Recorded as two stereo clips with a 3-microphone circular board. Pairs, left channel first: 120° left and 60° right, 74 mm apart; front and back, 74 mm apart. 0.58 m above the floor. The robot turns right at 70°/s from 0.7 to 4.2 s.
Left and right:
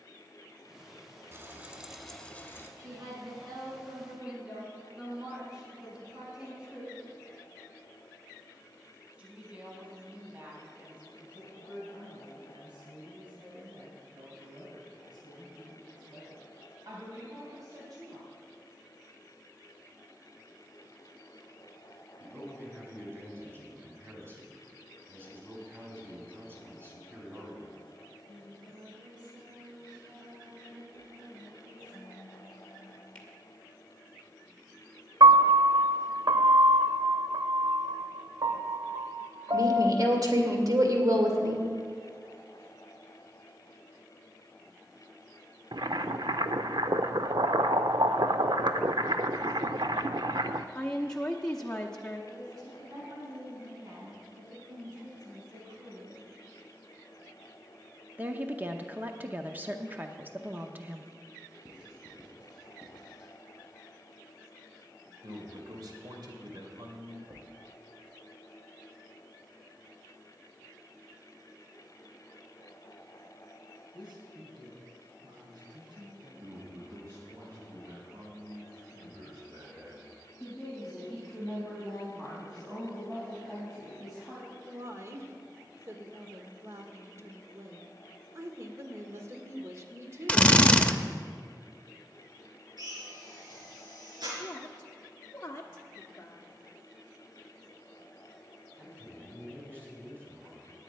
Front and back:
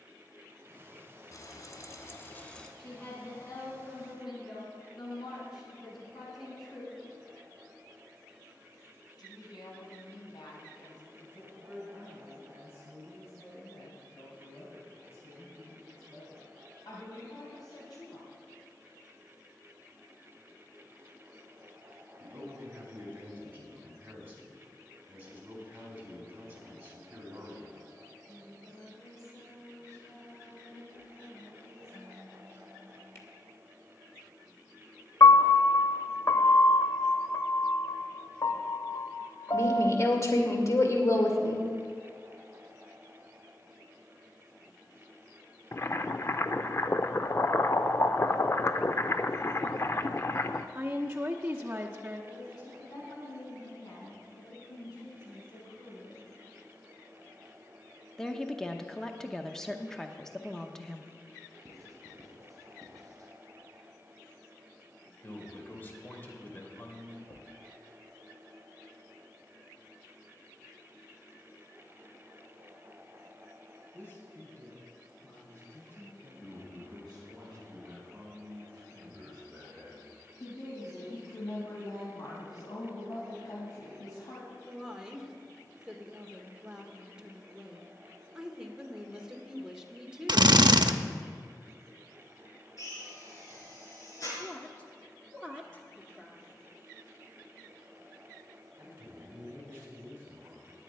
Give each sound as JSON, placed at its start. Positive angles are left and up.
{"t": 1.3, "sound": "frying", "azimuth_deg": -15, "distance_m": 1.7}
{"t": 2.8, "sound": "a woman speaking", "azimuth_deg": -80, "distance_m": 5.5}
{"t": 9.2, "sound": "a woman speaking", "azimuth_deg": 10, "distance_m": 4.0}
{"t": 11.2, "sound": "a man speaking", "azimuth_deg": -55, "distance_m": 4.0}
{"t": 16.9, "sound": "a woman speaking", "azimuth_deg": -25, "distance_m": 3.0}
{"t": 22.2, "sound": "a man speaking", "azimuth_deg": -115, "distance_m": 4.0}
{"t": 28.0, "sound": "singing", "azimuth_deg": -50, "distance_m": 4.5}
{"t": 33.1, "sound": "a finger snap", "azimuth_deg": 45, "distance_m": 2.0}
{"t": 35.2, "sound": "a piano", "azimuth_deg": -40, "distance_m": 0.7}
{"t": 39.5, "sound": "a woman speaking", "azimuth_deg": -35, "distance_m": 2.0}
{"t": 45.7, "sound": "boiling", "azimuth_deg": -55, "distance_m": 0.6}
{"t": 50.8, "sound": "a woman speaking", "azimuth_deg": 175, "distance_m": 0.9}
{"t": 52.3, "sound": "a woman speaking", "azimuth_deg": -20, "distance_m": 6.0}
{"t": 58.2, "sound": "a woman speaking", "azimuth_deg": -70, "distance_m": 0.7}
{"t": 61.6, "sound": "writing", "azimuth_deg": -135, "distance_m": 3.5}
{"t": 65.2, "sound": "a man speaking", "azimuth_deg": -60, "distance_m": 2.5}
{"t": 67.3, "sound": "a thud", "azimuth_deg": -25, "distance_m": 1.0}
{"t": 73.9, "sound": "a man speaking", "azimuth_deg": -60, "distance_m": 5.0}
{"t": 76.4, "sound": "a man speaking", "azimuth_deg": -95, "distance_m": 4.5}
{"t": 80.4, "sound": "a woman speaking", "azimuth_deg": 25, "distance_m": 3.5}
{"t": 84.7, "sound": "a woman speaking", "azimuth_deg": -100, "distance_m": 1.5}
{"t": 90.3, "sound": "a drill", "azimuth_deg": -165, "distance_m": 0.6}
{"t": 92.8, "sound": "a drill", "azimuth_deg": -40, "distance_m": 6.0}
{"t": 94.4, "sound": "a woman speaking", "azimuth_deg": 70, "distance_m": 0.9}
{"t": 98.8, "sound": "a man speaking", "azimuth_deg": -120, "distance_m": 4.5}